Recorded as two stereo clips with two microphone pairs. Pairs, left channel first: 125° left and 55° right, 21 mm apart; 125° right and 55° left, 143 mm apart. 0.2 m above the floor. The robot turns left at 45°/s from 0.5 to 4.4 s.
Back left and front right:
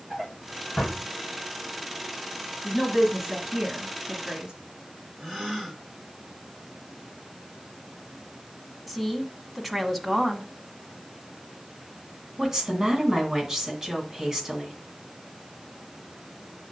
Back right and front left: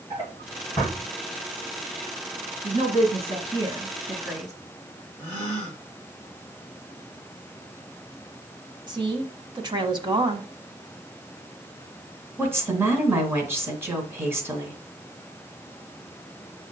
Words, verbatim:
There's no business up here, said Grace. See, the trail is gone. What's the matter, my wench? Said Job hastily.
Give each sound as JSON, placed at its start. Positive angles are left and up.
{"t": 0.1, "sound": "a drawer", "azimuth_deg": -160, "distance_m": 5.5}
{"t": 2.6, "sound": "a woman speaking", "azimuth_deg": 60, "distance_m": 1.8}
{"t": 5.2, "sound": "a gasp", "azimuth_deg": 15, "distance_m": 1.9}
{"t": 8.9, "sound": "a woman speaking", "azimuth_deg": 35, "distance_m": 1.2}
{"t": 12.4, "sound": "a woman speaking", "azimuth_deg": -10, "distance_m": 2.0}